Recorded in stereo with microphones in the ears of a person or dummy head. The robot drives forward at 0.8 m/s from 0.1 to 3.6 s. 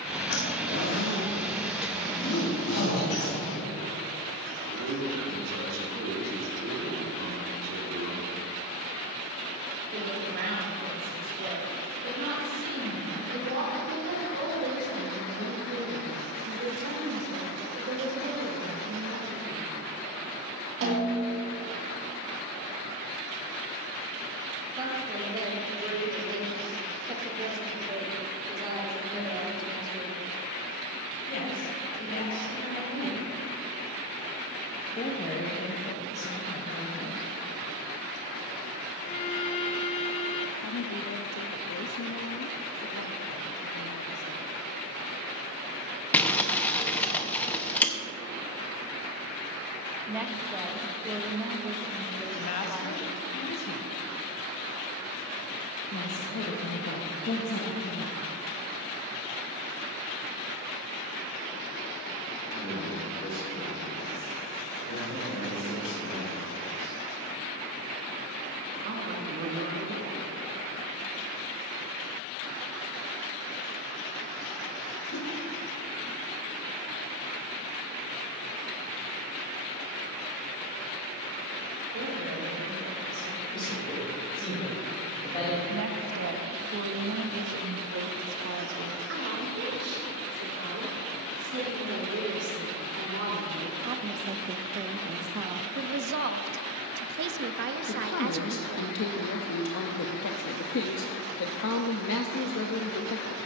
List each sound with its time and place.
0.3 s a zipper: 70° left (ahead or behind), 4 m; by 3.4 s 45° left (ahead or behind), 5 m
4.7 s a man speaking: 80° right, 2.5 m
9.9 s a woman speaking: 65° right (ahead or behind), 3 m
13.8 s a woman speaking: 85° right, 3.5 m
20.8 s a snare drum: 65° right (ahead or behind), 1.9 m
24.8 s a woman speaking: 20° right (ahead or behind), 3 m
31.3 s a woman speaking: 55° left (ahead or behind), 4 m
34.9 s a woman speaking: 40° left (ahead or behind), 1.2 m
39.0 s a violin: 35° left (ahead or behind), 0.5 m
40.6 s a woman speaking: 90° left, 0.6 m
46.1 s crumpling: 20° left (ahead or behind), 0.8 m
50.1 s a woman speaking: 15° right (ahead or behind), 0.9 m
52.4 s a woman speaking: 40° left (ahead or behind), 0.8 m
55.9 s a woman speaking: 50° left (ahead or behind), 1.0 m
62.5 s a man speaking: 35° left (ahead or behind), 4 m
68.8 s a man speaking: 60° right (ahead or behind), 1.8 m
75.1 s a whoosh: 75° left (ahead or behind), 1.4 m
81.9 s a woman speaking: 70° right (ahead or behind), 3 m
83.5 s a man speaking: 20° left (ahead or behind), 3 m
85.7 s a woman speaking: 70° right (ahead or behind), 1.0 m
89.1 s a woman speaking: 80° right, 3.5 m
93.8 s a woman speaking: 35° right (ahead or behind), 0.6 m
95.8 s a woman speaking: 55° right (ahead or behind), 0.6 m
97.9 s a man speaking: 75° left (ahead or behind), 0.6 m